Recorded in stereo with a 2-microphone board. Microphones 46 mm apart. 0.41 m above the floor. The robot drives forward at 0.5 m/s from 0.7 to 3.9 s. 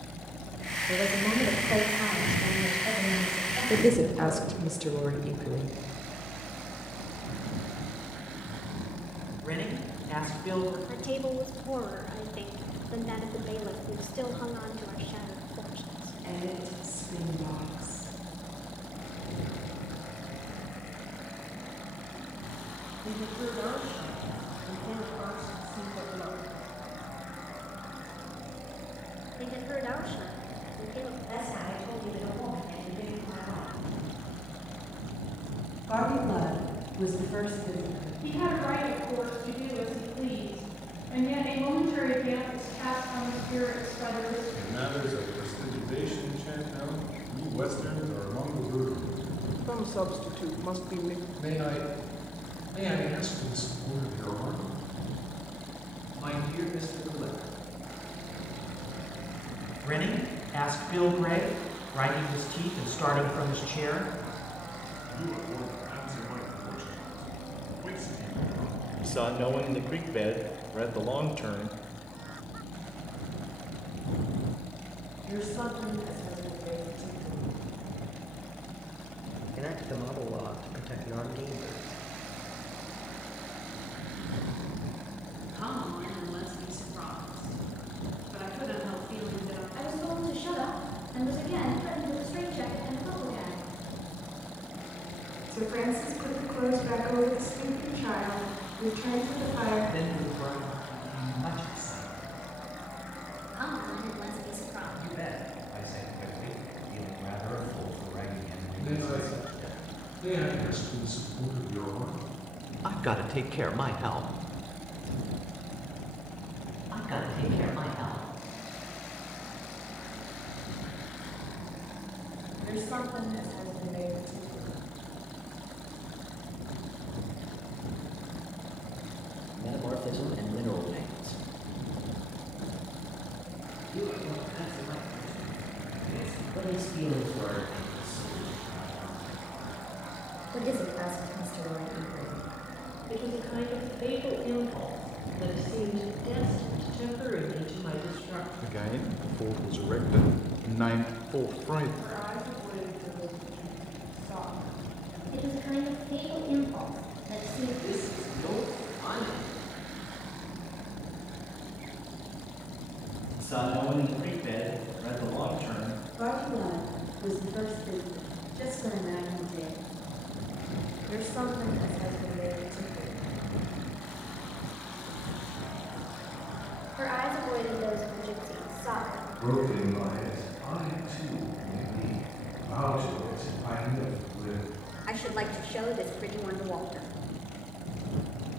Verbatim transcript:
There was a moment of cold silence during which everyone was... What is it? Asked Mister Lorry eagerly. Rennie asked Bill... Our table was poorer, I think, than that of the bailiff, who still hung on to our shattered fortunes. Ed Springbox. We preferred our shop, and poor hearts seemed but low. They had heard our shot. That's how I told you that a woman had to bring my life. Harvey Blood was the first visitor. He had a right, of course, to do as he pleased, and yet a momentary damp was cast on the spirits by the visitor. In matters of prestidigitation, Chantel, you Westerns are among the rude. Some substitute must be mixed. May I, may I ask for the support of your arm? My dear Mister Gillette. Rennie asked Bill Gray, grinding his teeth and starting from his chair. You are going to answer my question. Whence did you come? He saw no one in the creek bed or at the long turn. Your son has been raised to enact the model law to protect non-game birds. Come on and let's be surprised. But I couldn't help feeling that I was told to shut up and was again threatened with a straitjacket and a bubble gag. Sir Francis put the clothes back over the sleeping child, returned to the fire. Then the bride became much excited. Come on and let's be surprised. You bet, I said quickly, feeling rather a fool for writing him. Then I, then I asked for the support of your arm. I've got to take care of my health. I've got to take care of my health. There's something that has been made to you. Metamorphism and mineral veins. You are going to answer my question. Yes, what his feelings were. What is it? Asked Mister Lorry eagerly. It was a kind of fatal impulse that seemed destined to hurry me to my destruction. Again, the fort was erected and named Fort Frayne. It was a kind of fatal impulse that seemed... This is no fun. Saw no one in the creek bed or at the long turn. Barty Blood was the first visitor, just for a night and day. There's something that has been made to her. Her eyes avoided those of the gypsy, sought. Broken by it, I too may be about it. I live with. I should like to show this pretty one to Walter.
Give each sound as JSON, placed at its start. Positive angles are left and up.
{"t": 0.9, "sound": "a woman speaking", "side_deg": -35, "distance_m": 1.3}
{"t": 3.7, "sound": "a woman speaking", "side_deg": 5, "distance_m": 0.8}
{"t": 9.4, "sound": "a man speaking", "side_deg": 40, "distance_m": 1.7}
{"t": 10.9, "sound": "a woman speaking", "side_deg": 35, "distance_m": 0.9}
{"t": 16.2, "sound": "a woman speaking", "side_deg": -65, "distance_m": 3.5}
{"t": 23.0, "sound": "a woman speaking", "side_deg": -50, "distance_m": 1.5}
{"t": 29.4, "sound": "a woman speaking", "side_deg": 25, "distance_m": 1.3}
{"t": 31.3, "sound": "a woman speaking", "side_deg": 45, "distance_m": 2.5}
{"t": 35.9, "sound": "a woman speaking", "side_deg": 40, "distance_m": 3.0}
{"t": 38.2, "sound": "a woman speaking", "side_deg": 55, "distance_m": 6.0}
{"t": 44.5, "sound": "a man speaking", "side_deg": -20, "distance_m": 2.5}
{"t": 49.7, "sound": "a woman speaking", "side_deg": 30, "distance_m": 1.0}
{"t": 51.4, "sound": "a man speaking", "side_deg": 25, "distance_m": 3.0}
{"t": 56.1, "sound": "a man speaking", "side_deg": 25, "distance_m": 4.0}
{"t": 59.8, "sound": "a man speaking", "side_deg": 35, "distance_m": 2.0}
{"t": 65.1, "sound": "a man speaking", "side_deg": -70, "distance_m": 2.5}
{"t": 69.0, "sound": "a man speaking", "side_deg": 25, "distance_m": 1.0}
{"t": 75.3, "sound": "a woman speaking", "side_deg": -10, "distance_m": 6.0}
{"t": 79.6, "sound": "a man speaking", "side_deg": -5, "distance_m": 1.2}
{"t": 85.5, "sound": "a woman speaking", "side_deg": -25, "distance_m": 4.0}
{"t": 89.8, "sound": "a woman speaking", "side_deg": 25, "distance_m": 5.0}
{"t": 95.5, "sound": "a woman speaking", "side_deg": -65, "distance_m": 3.5}
{"t": 99.9, "sound": "a woman speaking", "side_deg": 45, "distance_m": 1.6}
{"t": 103.5, "sound": "a woman speaking", "side_deg": -55, "distance_m": 3.0}
{"t": 105.0, "sound": "a man speaking", "side_deg": 55, "distance_m": 2.0}
{"t": 108.8, "sound": "a man speaking", "side_deg": 30, "distance_m": 3.0}
{"t": 112.8, "sound": "a man speaking", "side_deg": -15, "distance_m": 0.8}
{"t": 116.9, "sound": "a man speaking", "side_deg": -35, "distance_m": 3.5}
{"t": 122.6, "sound": "a woman speaking", "side_deg": -50, "distance_m": 2.5}
{"t": 129.6, "sound": "a man speaking", "side_deg": 35, "distance_m": 1.5}
{"t": 133.9, "sound": "a man speaking", "side_deg": 55, "distance_m": 4.5}
{"t": 136.5, "sound": "a man speaking", "side_deg": 30, "distance_m": 2.5}
{"t": 140.5, "sound": "a woman speaking", "side_deg": -45, "distance_m": 2.0}
{"t": 143.1, "sound": "a woman speaking", "side_deg": 25, "distance_m": 1.7}
{"t": 148.6, "sound": "a man speaking", "side_deg": 25, "distance_m": 0.8}
{"t": 152.0, "sound": "a woman speaking", "side_deg": -35, "distance_m": 3.0}
{"t": 155.3, "sound": "a woman speaking", "side_deg": -50, "distance_m": 2.0}
{"t": 157.8, "sound": "a woman speaking", "side_deg": 70, "distance_m": 3.5}
{"t": 163.3, "sound": "a man speaking", "side_deg": 65, "distance_m": 3.5}
{"t": 166.2, "sound": "a woman speaking", "side_deg": 5, "distance_m": 6.0}
{"t": 171.1, "sound": "a woman speaking", "side_deg": -45, "distance_m": 1.9}
{"t": 177.0, "sound": "a woman speaking", "side_deg": -45, "distance_m": 1.8}
{"t": 179.4, "sound": "a man speaking", "side_deg": 50, "distance_m": 3.5}
{"t": 185.1, "sound": "a woman speaking", "side_deg": 30, "distance_m": 1.2}